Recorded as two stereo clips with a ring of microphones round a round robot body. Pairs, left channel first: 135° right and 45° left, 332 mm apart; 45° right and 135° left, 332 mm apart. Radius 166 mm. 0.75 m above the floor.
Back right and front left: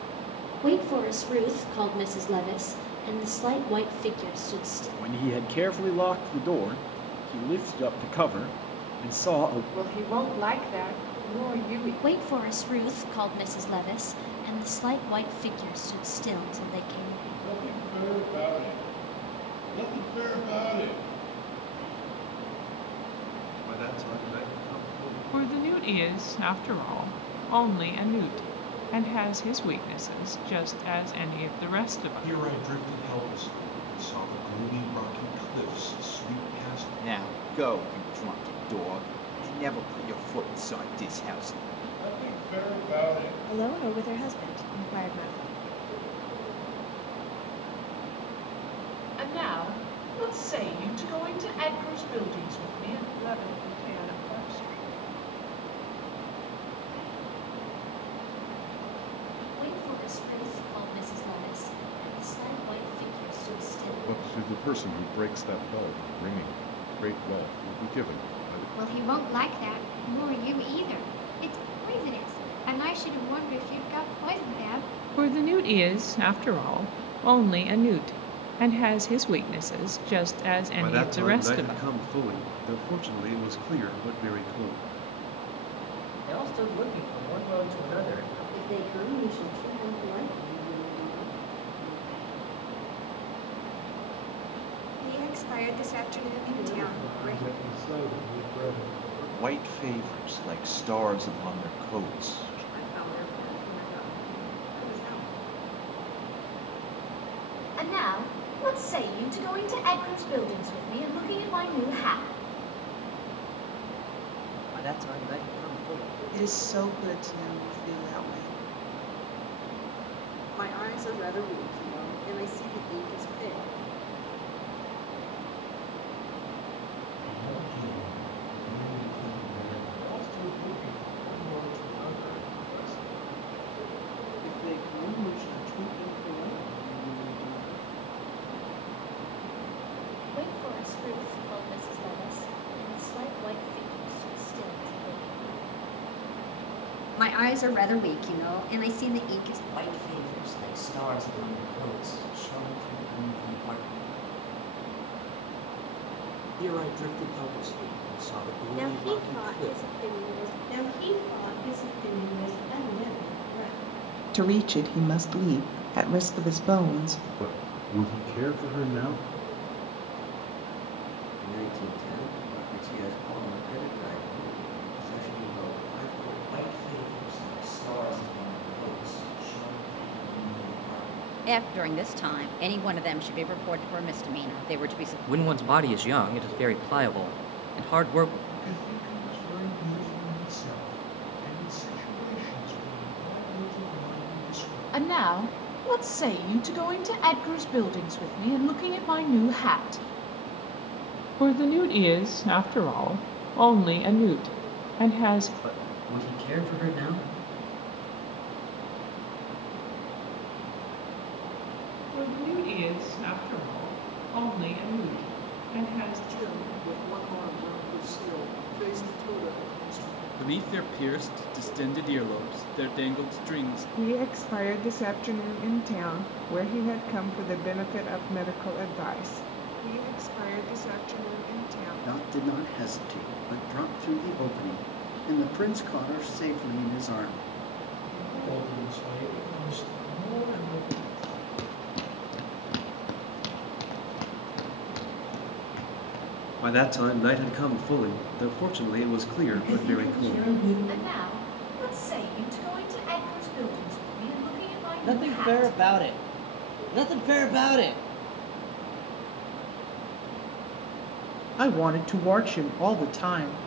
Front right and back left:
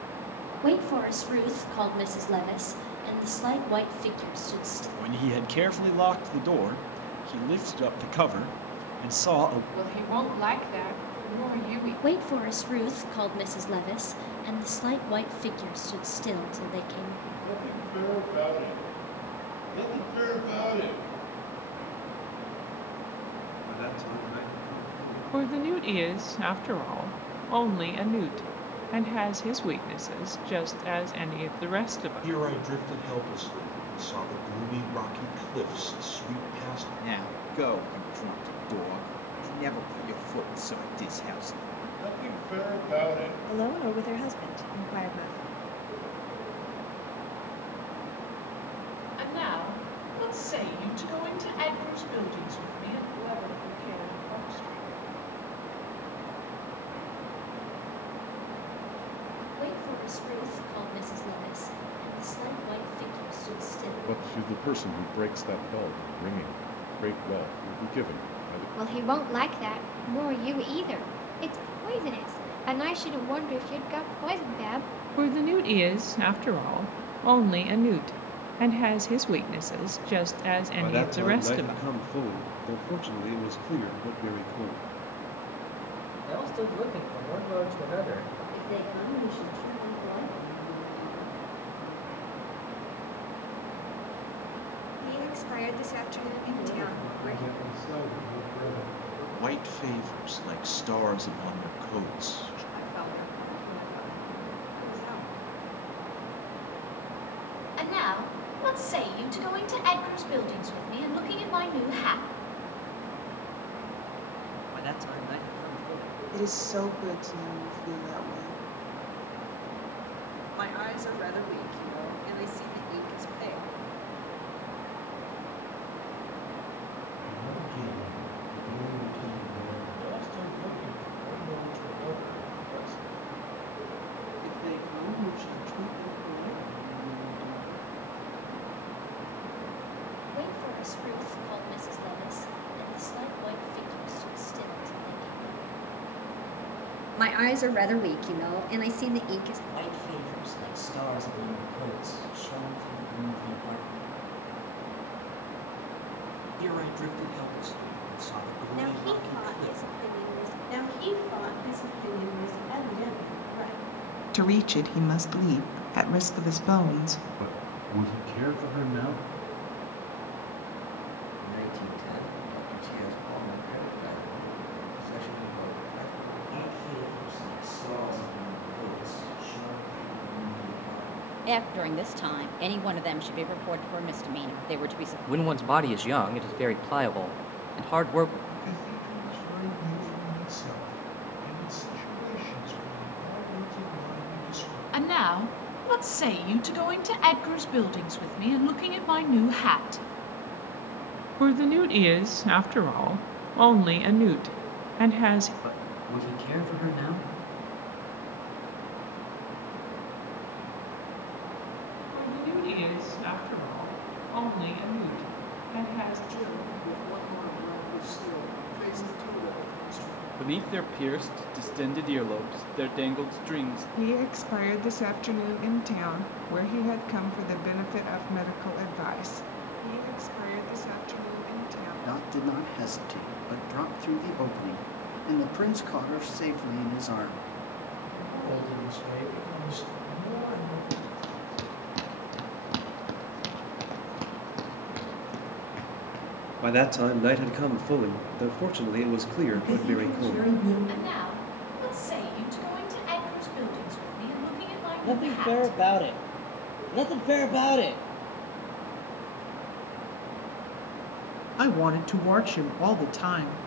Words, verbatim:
Wake Forest Ruth called Missus Levis, and the slight white figure stood still. When he had carefully locked the door, he lifted up the cover and saw a... Well, he won't like that. Who are you? Wait Forest Ruth called Missus Levis, and the slight white figure stood still till they came. Nothing stir about it. Nothing stir about it. Why that's not For the newt is, after all, only a newt, and has his weaknesses just as any of the rest of us. Here I drifted helplessly and saw the gloomy rocky cliffs sweep past me. Now go, you drunken dog, and never put your foot inside this house. Nothing fair about it. Alone or with her husband? Inquired Murphy. And now, what say you to going to Edgar's buildings with me and whoever will hear in Park Street? Wait Forest Ruth called Missus Levis, and the slight white figure stood still. But to the person who breaks that bell by ringing it, great wealth will be given by the... Well, he won't like that, nor you either. It's poisonous, and I shouldn't wonder if you'd got poisoned, Bev. For the newt is, after all, only a newt, and has his weaknesses just as any of the rest of us. Come fully, though fortunately it was clear but very cold. They all stood looking from one road to another. If they come, we should treat them politely, He expired this afternoon in town. White favors like stars upon their coats. I found their path when I got home. I was out. And now, what say you to going to Edgar's buildings with me and looking at my new hat? By that time, night had come fully. It is so good to know you feel that way. My eyes are rather weak, you know, and they see the ink is pale. They all stood looking from one road to another, thusly. If they come, we shall treat them politely, you young gentlemen. Wake Forest Ruth called Missus Levis, and the slight white figure stood still till they came up. My eyes are rather weak, you know, and I see the ink is... White favors like stars upon their coats shone through the gloom of the apartment. Here I drifted helplessly and saw the gloomy rocky cliff. His opinion was, now he thought his opinion was evidently correct. To reach it, he must leap, at risk of his bones. But would he care for her now? In nineteen ten, Doctor T S Palmer credited Idaho with the possession of about five hundred white favors like stars upon their coats shone through the gloom of the apartment. If, during this time, any one of them should be reported for a misdemeanor, they were to be... When one's body is young, it is very pliable, and hard work... Cathedral was very beautiful in itself, and its situations were far worth the while we described. And now, what say you to going to Edgar's buildings with me and looking at my new hat? For the newt is, after all, only a newt, and has... But would he care for her now? For the newt is, after all, only a newt, and has... Jim, with one arm round Lucille, faced Toda at the instrument. Beneath their pierced, distended earlobes, there dangled strings. He expired this afternoon in town, where he had come for the benefit of medical advice. He expired this afternoon in town. Dot did not hesitate, but dropped through the opening, and the prince caught her safely in his arm. The world in this way becomes more and more... By that time, night had come fully, though fortunately it was clear but very cold. Very beautiful. And now, what say you to going to Edgar's buildings with me and looking at my new hat? Nothing fair about it. Nothing fair about it. I wanted to watch him all the time.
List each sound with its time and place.
0.6 s a woman speaking: 115° left, 1.6 m
5.0 s a man speaking: 140° left, 0.8 m
9.7 s a woman speaking: 125° left, 3 m
12.0 s a woman speaking: 105° right, 1.0 m
17.2 s a man speaking: 60° right, 10 m
23.7 s a man speaking: 10° left, 6.5 m
25.3 s a woman speaking: 135° right, 0.6 m
32.2 s a man speaking: 135° right, 3.5 m
37.0 s a man speaking: 45° right, 0.9 m
41.8 s a man speaking: 135° right, 5 m
43.5 s a woman speaking: 90° right, 0.8 m
49.2 s a woman speaking: 45° right, 4 m
53.1 s a woman speaking: 65° left, 3.5 m
59.6 s a woman speaking: 105° right, 3.5 m
64.0 s a man speaking: 95° right, 0.6 m
68.8 s a woman speaking: 135° right, 1.4 m
75.2 s a woman speaking: 90° left, 0.6 m
80.8 s a man speaking: 20° left, 1.1 m
86.3 s a man speaking: 45° left, 3 m
88.5 s a woman speaking: 10° right, 2 m
95.0 s a woman speaking: 5° left, 2.5 m
96.5 s a man speaking: straight ahead, 8 m
99.3 s a man speaking: 35° right, 1.1 m
102.7 s a woman speaking: 80° right, 2.0 m
107.8 s a woman speaking: 50° right, 3 m
114.7 s a man speaking: 120° left, 1.1 m
116.3 s a woman speaking: 55° left, 1.8 m
120.5 s a woman speaking: 145° left, 2.5 m
127.2 s a man speaking: 110° right, 8 m
130.0 s a man speaking: 155° right, 3.5 m
134.4 s a woman speaking: 175° left, 1.7 m
140.3 s a woman speaking: 40° right, 2.5 m
147.2 s a woman speaking: 165° right, 1.2 m
149.7 s a man speaking: 115° right, 5 m
156.6 s a man speaking: 120° left, 2 m
158.8 s a woman speaking: 130° left, 2 m
160.7 s a woman speaking: 65° right, 4 m
164.3 s a woman speaking: 25° right, 1.0 m
167.4 s a man speaking: 125° left, 1.7 m
171.4 s a man speaking: 55° right, 5.5 m
176.4 s a man speaking: 115° right, 9.5 m
181.5 s a woman speaking: 85° left, 0.5 m
185.3 s a man speaking: 45° left, 0.7 m
188.5 s a man speaking: 85° right, 3.5 m
194.9 s a woman speaking: 60° right, 0.9 m
201.4 s a woman speaking: 155° left, 0.7 m
205.6 s a man speaking: 5° right, 4 m
212.1 s a woman speaking: 20° right, 6.5 m
216.3 s a woman speaking: 5° right, 8.5 m
220.4 s a man speaking: 140° right, 0.9 m
224.0 s a woman speaking: 55° right, 0.7 m
229.8 s a woman speaking: 90° left, 2.5 m
232.1 s a man speaking: 80° right, 1.3 m
238.1 s a man speaking: 65° right, 4.5 m
240.9 s running footsteps: 130° left, 2.0 m; by 246.3 s 130° right, 3 m
246.6 s a man speaking: 170° right, 1.2 m
249.5 s a man speaking: 95° right, 10 m
250.9 s a woman speaking: 35° right, 4.5 m
255.0 s a man speaking: 20° left, 0.7 m
261.6 s a woman speaking: 50° right, 1.0 m